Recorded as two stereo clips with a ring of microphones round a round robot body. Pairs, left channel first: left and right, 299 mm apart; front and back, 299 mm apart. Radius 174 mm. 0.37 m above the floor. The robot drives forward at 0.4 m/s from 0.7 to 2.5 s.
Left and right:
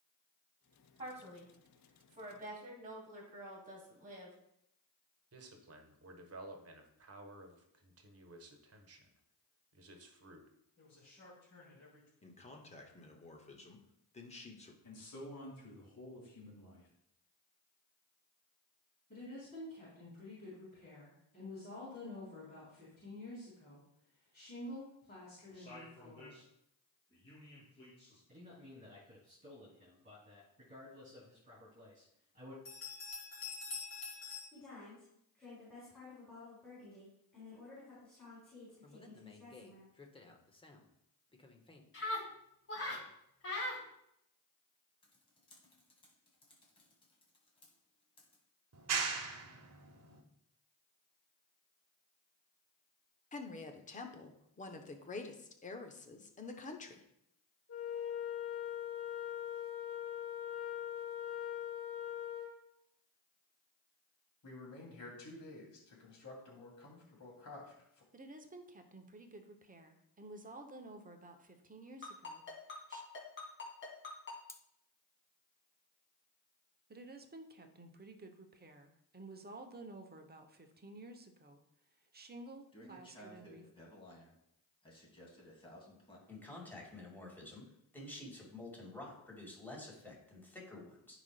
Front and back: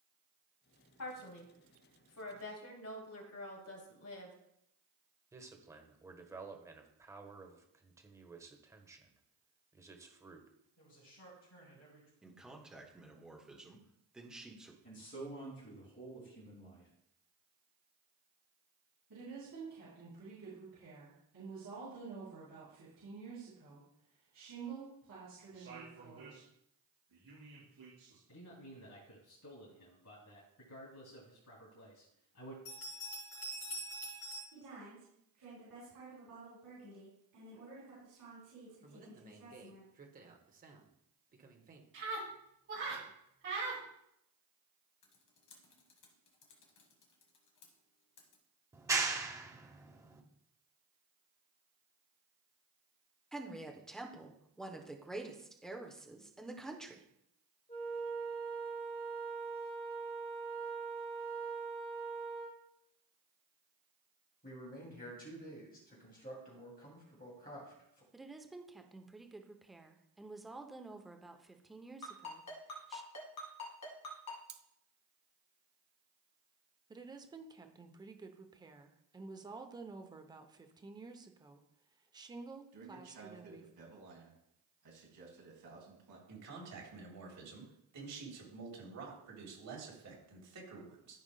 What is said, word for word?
Partially, for a better, nobler girl doesn't live. Discipline or development of power of continuous attention is its fruit. There was a sharp turn at every. In contact metamorphism, thin sheets are. And so on through the whole of human life. But it has been kept in pretty good repair and was all done over about fifteen years ago. Shingled, plastered, and aside from this, the Union fleet. I do not mean that I could have stolen him, but that, regardless of his proper place, I would. He dined, drank the best part of a bottle of Burgundy, and then ordered a cup of strong tea to From within the main gate room. Drifted out the sound, becoming faint. Ah! What? Ah! Henrietta Temple, one of the greatest heiresses in the country. We remained here two days to construct a more comfortable craft. But it has been kept in pretty good repair and was all done over about fifteen years ago. But it has been kept in pretty good repair and was all done over about fifteen years ago. Shingle, During the childhood of Evelina, I suggested a thousand plants. In contact metamorphism, thin sheets of molten rock produce less effect than thicker ones.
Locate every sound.
1.0 s a woman speaking: 20° right, 2.5 m; by 4.3 s 25° right, 2 m
5.3 s a man speaking: 100° right, 1.4 m
10.8 s a man speaking: 35° left, 3.5 m
12.2 s a man speaking: 95° left, 1.3 m
14.8 s a man speaking: 55° left, 3.5 m
19.1 s a woman speaking: 150° left, 4 m
25.5 s a man speaking: 160° left, 4.5 m
28.3 s a man speaking: 25° right, 3 m
32.6 s a bell: 40° left, 4 m
34.5 s a woman speaking: 175° left, 4.5 m
38.8 s a man speaking: 150° left, 1.3 m
41.9 s a scream: 130° left, 4 m
45.0 s typing on a keyboard: 15° left, 1.4 m
48.7 s a clap: 100° right, 1.1 m
53.3 s a woman speaking: 85° left, 1.0 m
57.7 s a flute: 65° left, 1.2 m
64.4 s a man speaking: 60° left, 2.5 m
68.1 s a woman speaking: 90° right, 0.9 m
72.0 s a ringtone: 35° left, 2.0 m
74.5 s cutlery clinking: 165° left, 0.7 m
76.9 s a woman speaking: 115° right, 0.9 m
82.7 s a man speaking: 160° left, 3 m
86.3 s a man speaking: 175° left, 2.5 m